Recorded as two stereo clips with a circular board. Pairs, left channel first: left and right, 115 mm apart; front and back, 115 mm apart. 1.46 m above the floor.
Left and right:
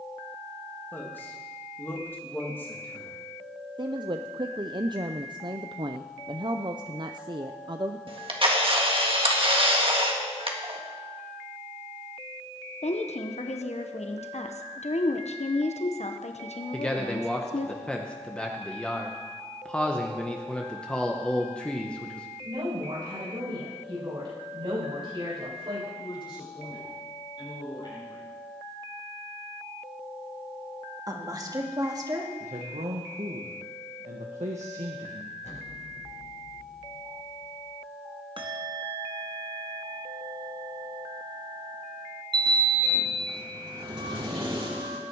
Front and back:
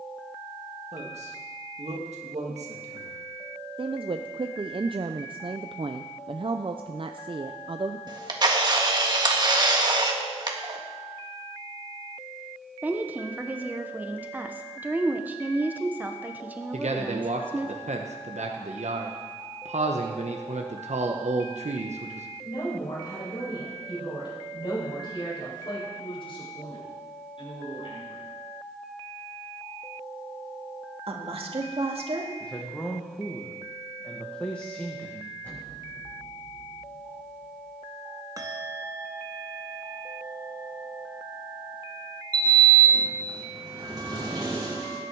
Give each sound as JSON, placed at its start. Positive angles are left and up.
{"t": 0.9, "sound": "a man speaking", "azimuth_deg": 160, "distance_m": 2.0}
{"t": 3.8, "sound": "a woman speaking", "azimuth_deg": -140, "distance_m": 0.5}
{"t": 8.1, "sound": "a camera shutter", "azimuth_deg": -130, "distance_m": 1.6}
{"t": 12.8, "sound": "a woman speaking", "azimuth_deg": 105, "distance_m": 1.1}
{"t": 16.7, "sound": "a man speaking", "azimuth_deg": 170, "distance_m": 1.1}
{"t": 22.4, "sound": "a woman speaking", "azimuth_deg": -45, "distance_m": 8.0}
{"t": 25.9, "sound": "a man speaking", "azimuth_deg": 40, "distance_m": 5.0}
{"t": 31.1, "sound": "a woman speaking", "azimuth_deg": -150, "distance_m": 2.0}
{"t": 32.4, "sound": "a man speaking", "azimuth_deg": -80, "distance_m": 1.5}
{"t": 35.4, "sound": "an explosion", "azimuth_deg": 75, "distance_m": 5.5}
{"t": 38.4, "sound": "a bell", "azimuth_deg": -125, "distance_m": 1.3}
{"t": 42.3, "sound": "a sliding door", "azimuth_deg": -130, "distance_m": 2.5}